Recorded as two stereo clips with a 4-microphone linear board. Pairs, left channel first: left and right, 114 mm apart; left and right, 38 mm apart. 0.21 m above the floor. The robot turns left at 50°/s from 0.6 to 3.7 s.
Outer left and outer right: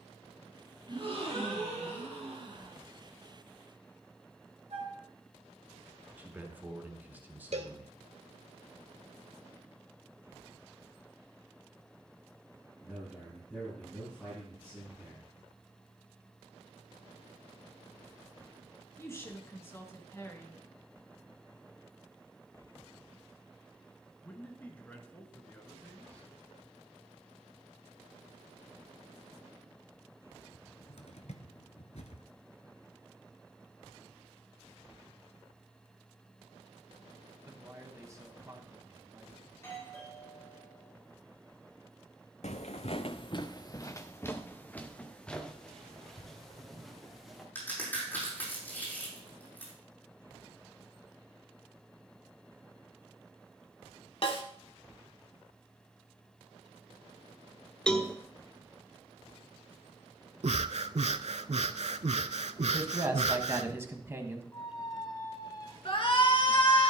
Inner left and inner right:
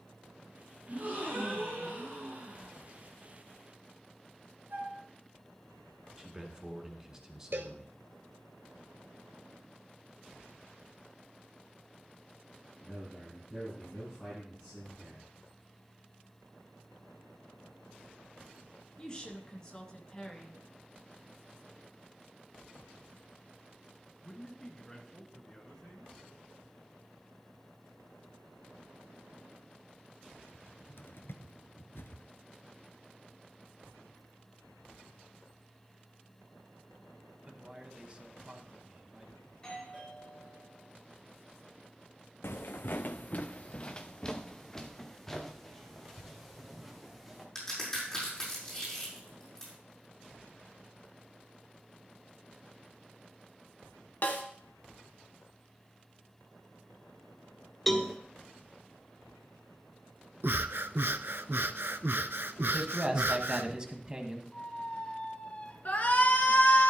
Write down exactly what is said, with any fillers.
She bent forward and kissed him slowly. No, darling, there will be no fighting in the cemetery. You should have consulted Perry. Wouldn't it be dreadful for the other things? Then why are they so popular? His dress like that of his companion.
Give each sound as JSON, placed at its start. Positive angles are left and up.
{"t": 0.9, "sound": "a gasp", "azimuth_deg": -45, "distance_m": 6.0}
{"t": 4.7, "sound": "a flute", "side_deg": -65, "distance_m": 3.0}
{"t": 6.2, "sound": "a man speaking", "side_deg": -15, "distance_m": 2.5}
{"t": 7.5, "sound": "a cowbell", "side_deg": -75, "distance_m": 1.0}
{"t": 12.8, "sound": "a man speaking", "side_deg": 10, "distance_m": 8.0}
{"t": 19.0, "sound": "a woman speaking", "side_deg": 25, "distance_m": 2.5}
{"t": 24.2, "sound": "a man speaking", "side_deg": 15, "distance_m": 2.0}
{"t": 30.5, "sound": "a cupboard door", "side_deg": 75, "distance_m": 0.9}
{"t": 37.5, "sound": "a man speaking", "side_deg": -25, "distance_m": 1.3}
{"t": 39.5, "sound": "a doorbell", "side_deg": 25, "distance_m": 4.0}
{"t": 42.4, "sound": "footsteps", "side_deg": 75, "distance_m": 0.7}
{"t": 47.5, "sound": "a crack", "side_deg": 15, "distance_m": 6.0}
{"t": 54.2, "sound": "a snare drum", "side_deg": 55, "distance_m": 1.7}
{"t": 57.9, "sound": "a cowbell", "side_deg": 10, "distance_m": 0.8}
{"t": 60.4, "sound": "breathing", "side_deg": -75, "distance_m": 0.6}
{"t": 62.7, "sound": "a man speaking", "side_deg": -25, "distance_m": 1.4}
{"t": 64.5, "sound": "a squeak", "side_deg": 35, "distance_m": 0.7}
{"t": 65.8, "sound": "a shout", "side_deg": 50, "distance_m": 2.0}